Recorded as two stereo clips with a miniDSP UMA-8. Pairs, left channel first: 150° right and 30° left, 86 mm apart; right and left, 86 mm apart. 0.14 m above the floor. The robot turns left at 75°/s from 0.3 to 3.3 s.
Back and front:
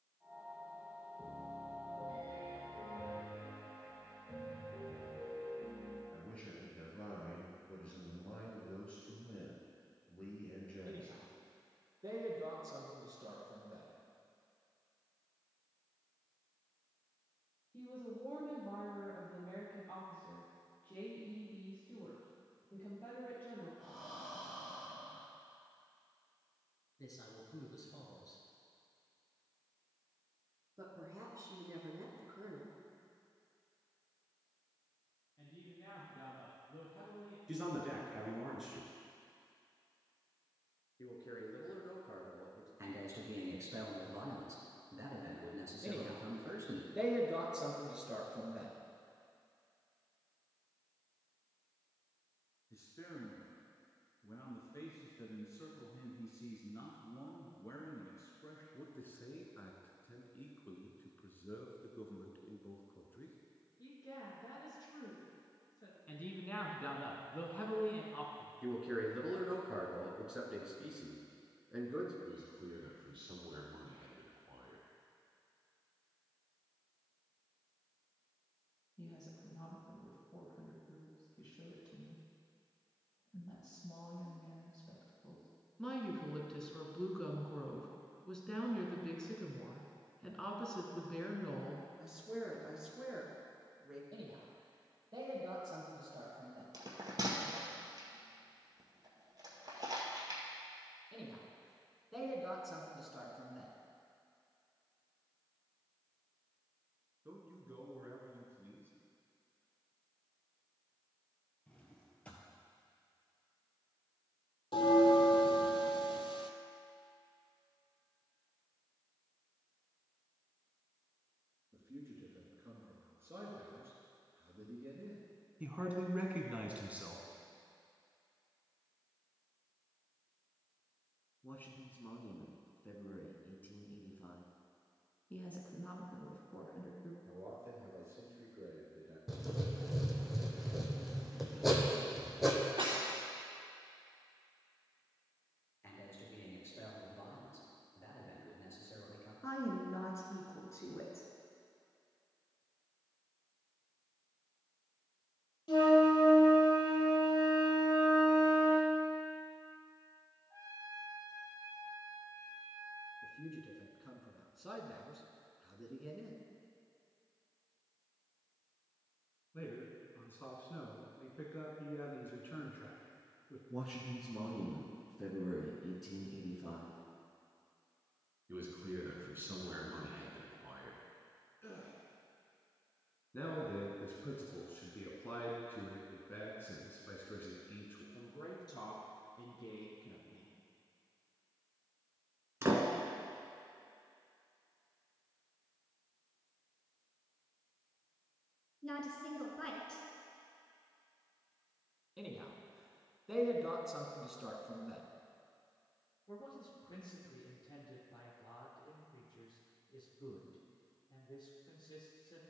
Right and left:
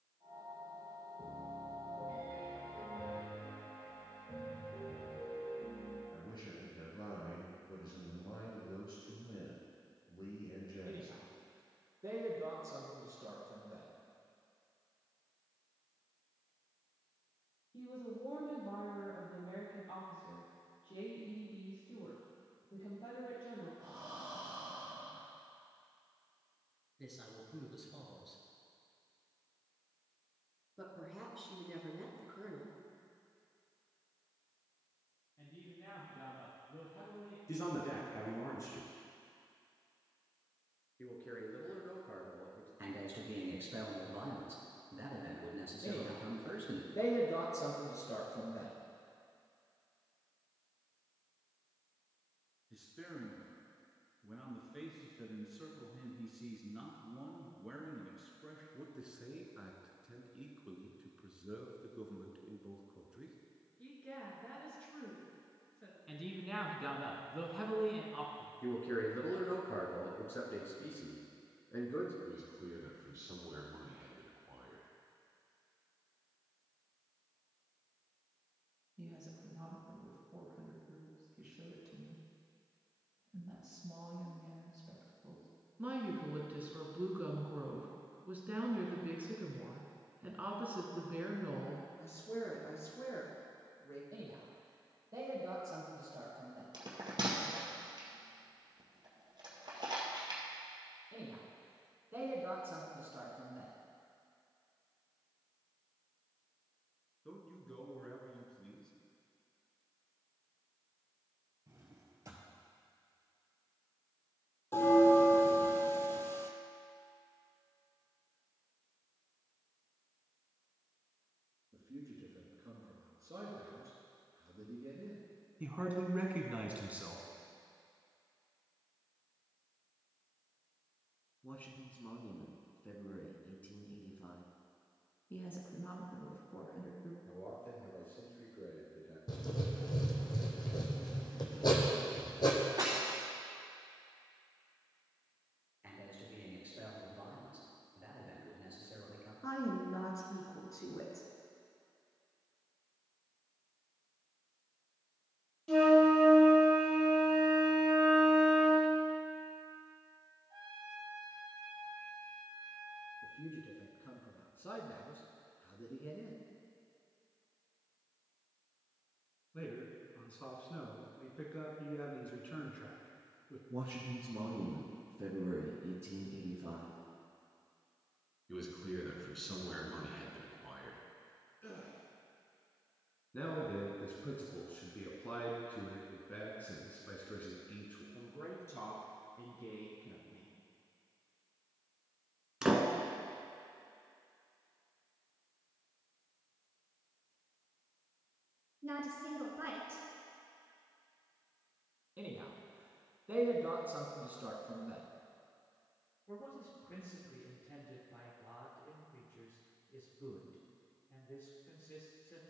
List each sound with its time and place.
1.2 s a piano: 105° left, 3 m; by 6.0 s 55° right, 3 m
6.1 s a man speaking: 75° right, 3 m
10.8 s a man speaking: 55° left, 2 m
17.7 s a woman speaking: 85° right, 3 m
23.8 s breathing: 125° left, 2.5 m
27.0 s a man speaking: 175° left, 2 m
30.8 s a woman speaking: straight ahead, 2.0 m
35.4 s a man speaking: 120° right, 2 m
37.5 s a man speaking: 55° right, 1.7 m
41.0 s a man speaking: 155° right, 1.9 m
42.8 s a man speaking: 50° left, 1.7 m
45.8 s a man speaking: 50° right, 1.9 m
52.7 s a man speaking: 175° left, 1.7 m
58.7 s a man speaking: 160° left, 1.3 m
63.8 s a woman speaking: 160° right, 2.5 m
66.1 s a man speaking: 175° right, 1.3 m
68.6 s a man speaking: 45° right, 2.0 m
72.2 s a man speaking: 45° left, 3 m
79.0 s a woman speaking: 170° left, 3 m
85.8 s a woman speaking: 135° left, 1.4 m
92.0 s a woman speaking: 50° right, 2 m
94.1 s a man speaking: 60° left, 3 m
96.7 s a bell: 65° left, 1.9 m
101.1 s a man speaking: 115° left, 1.9 m
107.2 s a man speaking: 15° right, 1.7 m
111.7 s a drawer: 135° left, 1.5 m
114.7 s a bell: 150° right, 0.6 m
121.7 s a man speaking: 75° left, 2 m
125.6 s a man speaking: 60° left, 1.0 m
131.4 s a man speaking: 130° right, 1.2 m
135.3 s a woman speaking: 105° right, 1.4 m
137.2 s a man speaking: 25° right, 3 m
139.3 s writing: 60° right, 1.4 m
142.8 s breaking glass: 45° left, 2.5 m
145.8 s a man speaking: 155° left, 3 m
149.4 s a woman speaking: 115° right, 1.6 m
155.7 s a flute: 175° right, 1.9 m
160.5 s a trumpet: 80° left, 2.0 m
163.2 s a man speaking: 60° right, 1.3 m
169.5 s a man speaking: 135° right, 1.6 m
173.7 s a man speaking: 120° left, 1.4 m
178.5 s a man speaking: 5° right, 1.9 m
181.6 s a gasp: 130° right, 1.7 m
183.3 s a man speaking: 130° right, 1.2 m
188.1 s a woman speaking: 140° right, 1.7 m
192.6 s a door slam: 10° left, 1.2 m
198.8 s a woman speaking: 135° left, 1.3 m
202.2 s a man speaking: 105° left, 1.3 m
206.3 s a man speaking: 150° right, 3 m